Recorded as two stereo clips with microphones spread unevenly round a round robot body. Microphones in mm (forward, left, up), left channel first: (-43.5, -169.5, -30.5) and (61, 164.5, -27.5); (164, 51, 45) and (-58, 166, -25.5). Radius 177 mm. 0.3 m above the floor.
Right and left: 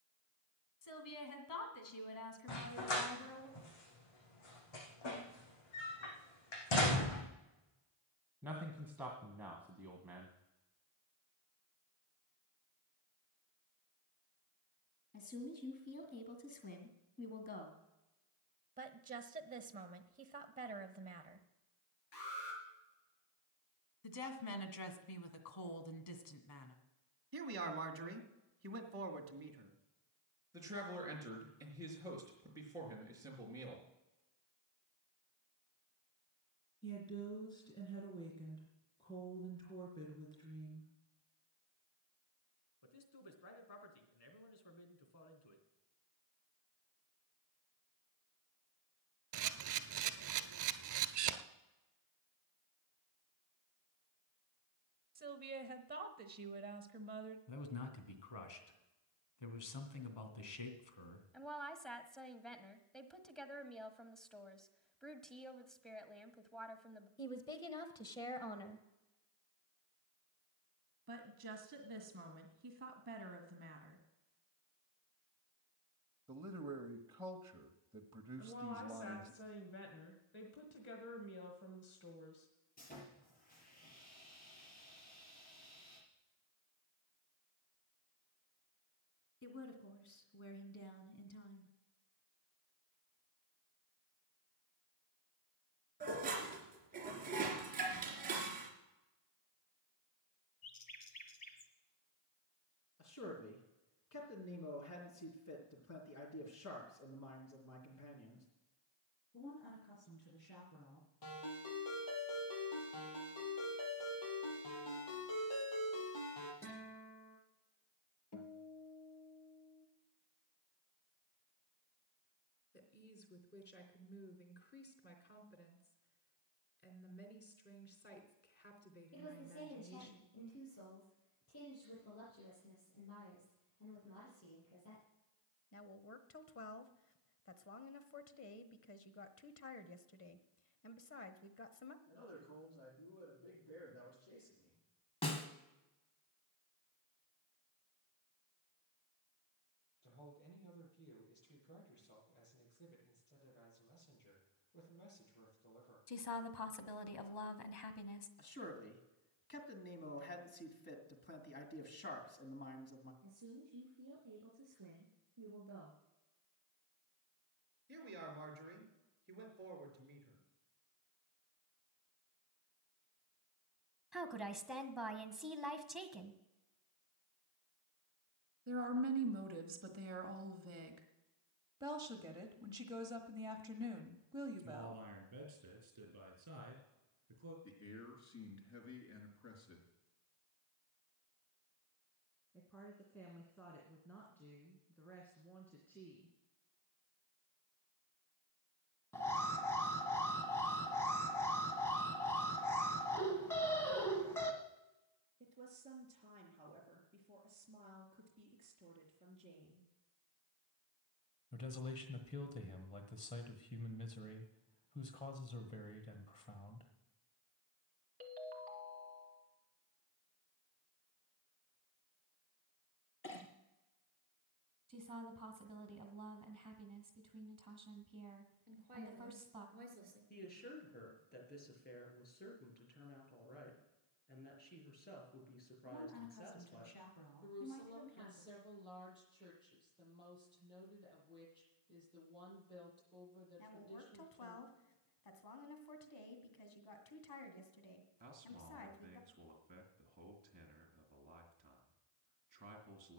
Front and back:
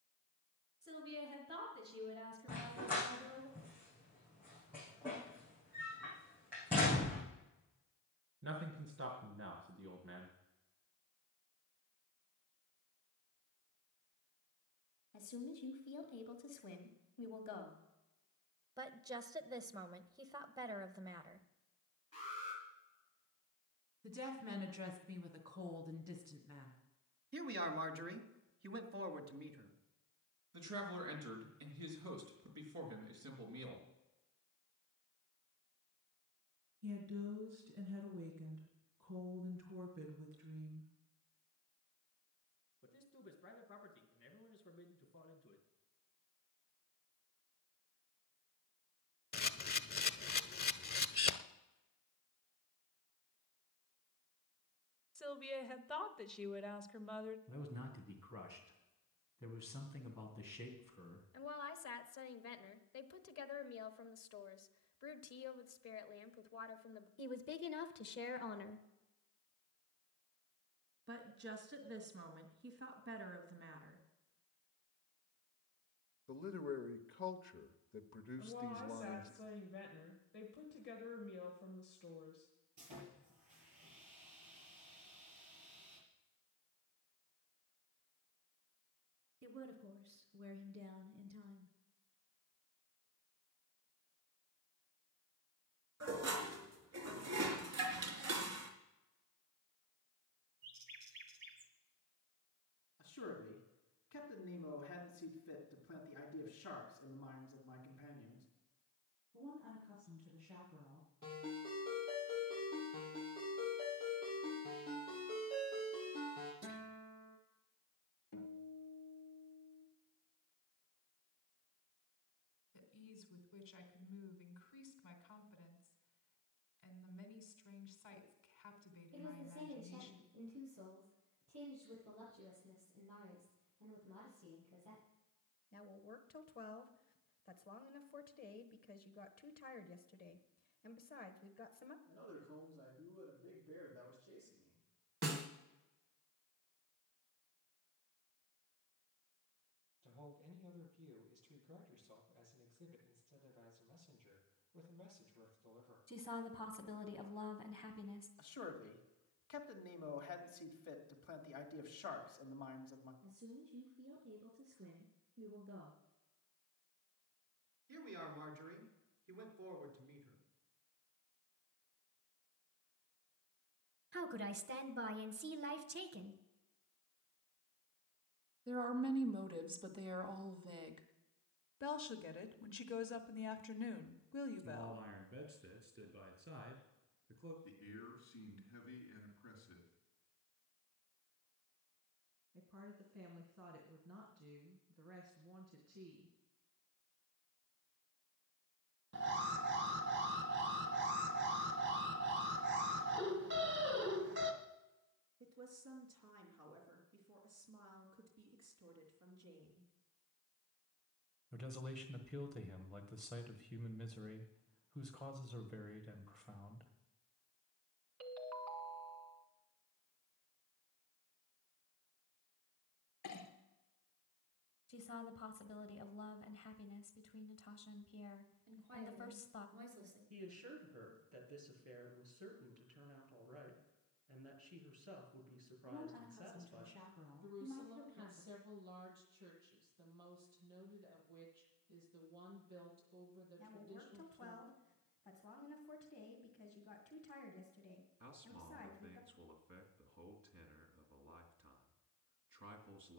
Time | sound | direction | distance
0.8 | a woman speaking | 140° right | 2.5 m
2.5 | a dog barking | 120° right | 5.5 m
8.4 | a man speaking | 155° left | 1.6 m
15.1 | a woman speaking | 45° right | 2 m
18.8 | a woman speaking | 125° left | 1.0 m
22.1 | an alarm | 130° right | 6.5 m
24.0 | a woman speaking | 135° right | 1.9 m
27.3 | a man speaking | 125° left | 2 m
30.5 | a man speaking | 155° left | 4.5 m
36.8 | a woman speaking | 175° left | 3.5 m
42.8 | a man speaking | 90° right | 3 m
49.3 | a camera shutter | 30° left | 1.0 m
55.1 | a woman speaking | 95° left | 1.1 m
57.5 | a man speaking | 115° right | 2.5 m
61.3 | a woman speaking | 20° right | 1.3 m
67.2 | a woman speaking | 45° right | 1.0 m
71.1 | a woman speaking | 130° left | 1.7 m
76.3 | a man speaking | 5° left | 1.0 m
78.4 | a woman speaking | 85° right | 1.7 m
82.8 | sawing | 175° right | 6 m
89.4 | a woman speaking | 165° right | 2 m
96.0 | dishes clattering | 140° left | 3 m
100.6 | a bird | 170° right | 1.6 m
103.0 | a man speaking | 65° right | 3.5 m
109.3 | a woman speaking | 170° right | 4.5 m
111.2 | a ringtone | 145° right | 5.5 m
116.6 | a guitar | 170° left | 9 m
118.3 | a guitar | 60° right | 3.5 m
122.7 | a woman speaking | 45° right | 3.5 m
129.1 | a woman speaking | 160° right | 6 m
135.7 | a woman speaking | 90° right | 1.0 m
142.1 | a man speaking | 160° right | 8.5 m
145.2 | a snare drum | straight behind | 2.0 m
150.0 | a man speaking | 170° right | 8.5 m
156.1 | a woman speaking | 110° right | 1.5 m
158.4 | a man speaking | 50° right | 2.5 m
163.2 | a woman speaking | 115° left | 4.5 m
167.9 | a man speaking | 135° left | 5 m
174.1 | a woman speaking | 160° left | 1.4 m
178.7 | a woman speaking | 115° left | 1.4 m
181.8 | a woman speaking | straight ahead | 1.3 m
184.6 | a man speaking | 115° left | 4 m
187.6 | a man speaking | 60° right | 4 m
192.5 | a woman speaking | 170° left | 2.5 m
199.1 | an alarm | 170° left | 1.9 m
205.4 | a woman speaking | 145° left | 3.5 m
211.5 | a man speaking | 150° right | 1.3 m
218.2 | a ringtone | 140° left | 1.4 m
223.2 | a clink | 50° right | 3.5 m
224.9 | a woman speaking | straight ahead | 1.6 m
228.7 | a woman speaking | 140° left | 5 m
230.3 | a woman speaking | 175° right | 5 m
235.8 | a woman speaking | 150° right | 4 m
237.4 | a woman speaking | 175° left | 9 m
243.6 | a woman speaking | 100° right | 2.5 m
248.2 | a man speaking | 140° left | 2.5 m